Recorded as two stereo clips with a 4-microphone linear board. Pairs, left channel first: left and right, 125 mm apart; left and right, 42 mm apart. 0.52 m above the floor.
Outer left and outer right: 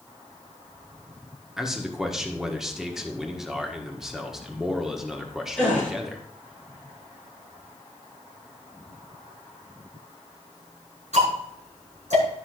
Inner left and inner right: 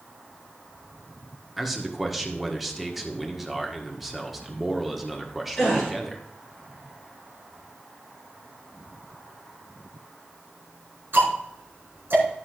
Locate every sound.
1.6 s a man speaking: 5° right (ahead or behind), 1.5 m
5.6 s a gasp: 10° left (ahead or behind), 6 m
11.1 s ticking: 65° right (ahead or behind), 4.5 m